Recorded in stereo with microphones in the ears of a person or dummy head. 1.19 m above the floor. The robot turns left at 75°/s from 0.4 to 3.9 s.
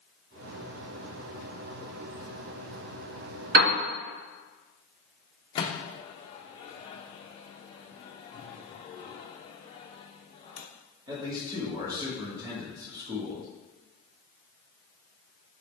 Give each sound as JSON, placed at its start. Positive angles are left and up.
{"t": 3.5, "sound": "a piano", "side_deg": -45, "distance_m": 0.6}
{"t": 5.5, "sound": "a microwave", "side_deg": 35, "distance_m": 0.6}
{"t": 11.1, "sound": "a man speaking", "side_deg": -15, "distance_m": 1.0}